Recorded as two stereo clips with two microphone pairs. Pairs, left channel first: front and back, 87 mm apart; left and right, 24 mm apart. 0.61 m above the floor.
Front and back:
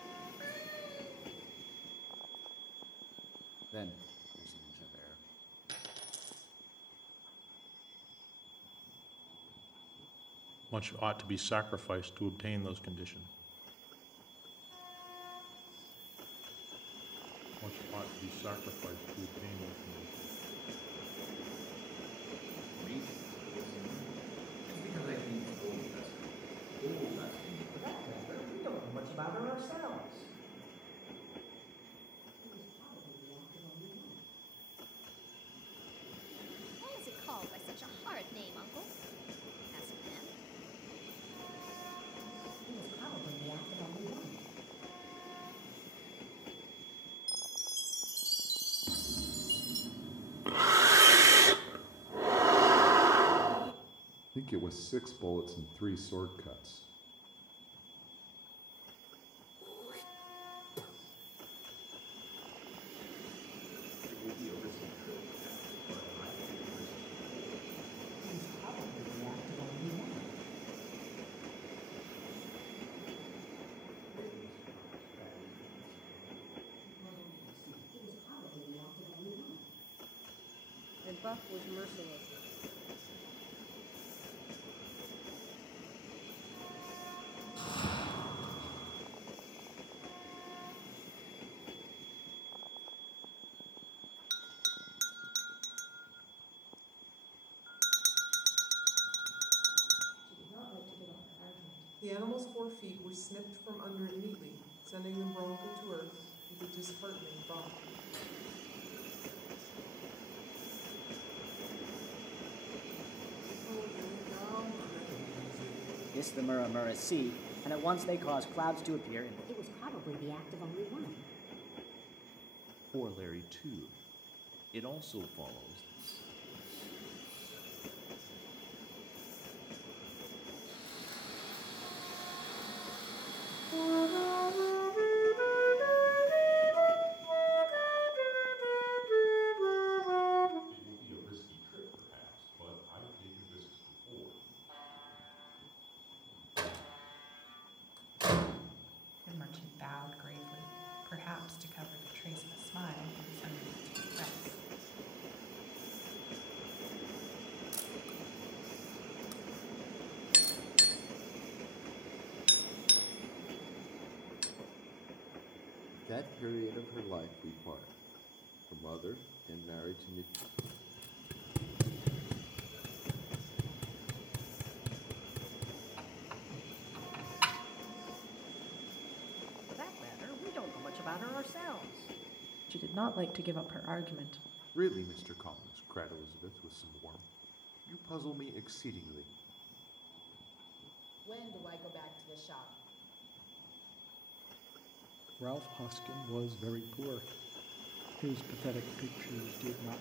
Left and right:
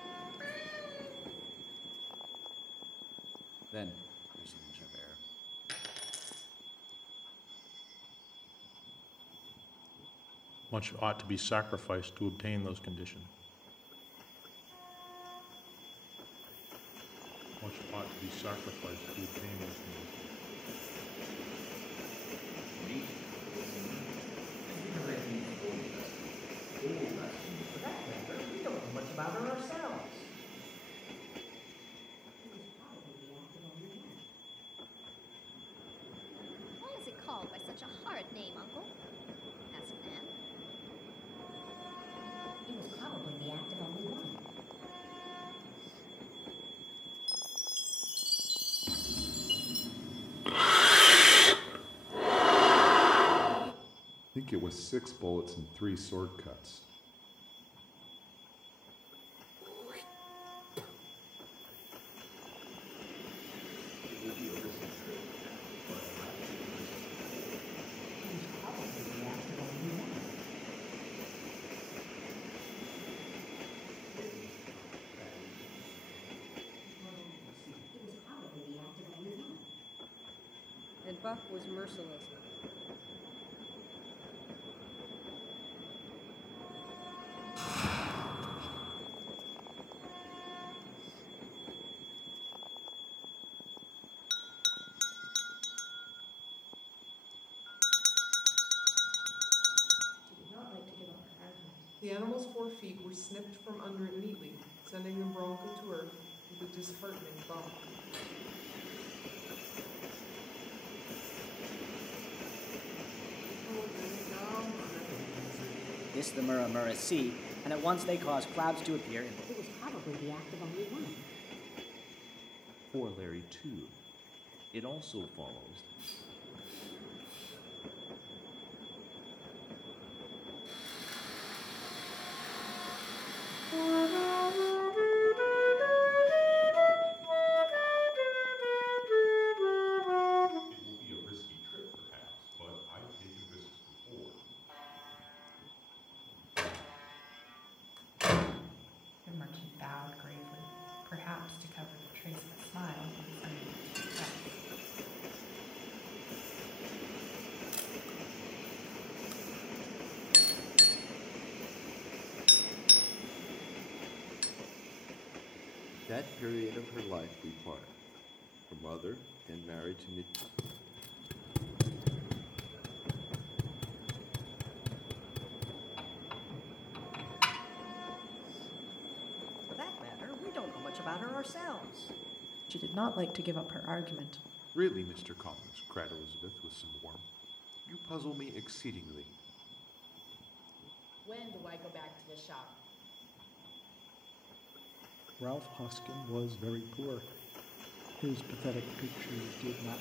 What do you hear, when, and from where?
0.1 s a cat meowing: 50° left, 3 m; by 1.5 s 15° left, 3 m
3.7 s a man speaking: 30° left, 0.9 m
5.7 s a dropped coin: 170° right, 2.5 m
10.7 s a man speaking: 105° left, 0.6 m
17.6 s a man speaking: 165° right, 0.9 m
22.8 s a man speaking: 105° right, 7.5 m
27.7 s a man speaking: 160° left, 3 m
32.4 s a woman speaking: 15° right, 9 m
36.8 s a woman speaking: 80° right, 0.7 m
42.7 s a woman speaking: 65° right, 3 m
47.3 s a chime: 45° right, 1.8 m
48.9 s breathing: 150° right, 0.7 m
54.4 s a man speaking: 10° right, 0.8 m
59.6 s throat clearing: 45° right, 0.8 m
64.1 s a man speaking: 115° right, 8 m
68.2 s a woman speaking: 120° right, 3 m
74.1 s a man speaking: 15° left, 6 m
77.9 s a woman speaking: 10° left, 8.5 m
81.0 s a woman speaking: 170° left, 0.7 m
87.6 s a whoosh: 10° right, 1.6 m
94.3 s a bell: 140° left, 0.7 m
100.3 s a woman speaking: 10° right, 9.5 m
102.0 s a woman speaking: 130° right, 3 m
108.1 s dripping: 45° right, 6 m
113.4 s singing: 175° right, 1.6 m
116.2 s a man speaking: 20° left, 0.7 m
119.5 s a woman speaking: 65° left, 1.3 m
122.9 s a man speaking: 90° right, 0.7 m
126.0 s a splash: 140° right, 4.5 m
130.7 s sawing: 5° left, 5.5 m
133.7 s a flute: 45° left, 1.3 m
140.7 s a man speaking: 160° left, 3.5 m
144.7 s a buzzer: 155° right, 6 m
146.6 s a door slam: 150° right, 1.3 m
149.3 s a woman speaking: 90° right, 3.5 m
153.9 s dishes clattering: 175° right, 2.5 m
157.7 s a camera shutter: 135° right, 1.9 m
160.3 s tapping: 100° right, 0.5 m
165.9 s a man speaking: straight ahead, 0.9 m
170.3 s tape being pulled: 115° left, 1.0 m
176.0 s a squeak: 115° left, 1.0 m
179.7 s a man speaking: 55° left, 1.1 m
182.7 s a woman speaking: 145° right, 1.0 m
184.8 s a man speaking: 35° left, 0.9 m
191.2 s a woman speaking: 35° left, 2.5 m
195.4 s a man speaking: 110° left, 0.6 m